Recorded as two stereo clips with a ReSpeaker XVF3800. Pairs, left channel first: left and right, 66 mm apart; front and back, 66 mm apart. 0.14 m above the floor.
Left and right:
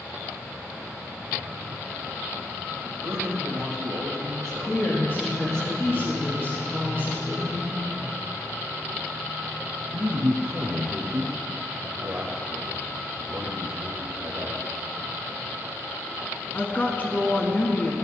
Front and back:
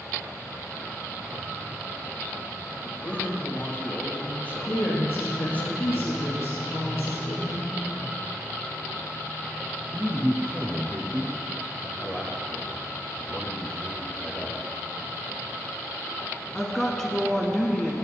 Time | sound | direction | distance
2.8 | a man speaking | 60° right | 3.5 m
4.7 | a woman speaking | 40° left | 4.5 m
9.9 | a man speaking | 130° right | 1.9 m
12.0 | a man speaking | 50° right | 1.9 m
16.5 | a woman speaking | 75° left | 1.4 m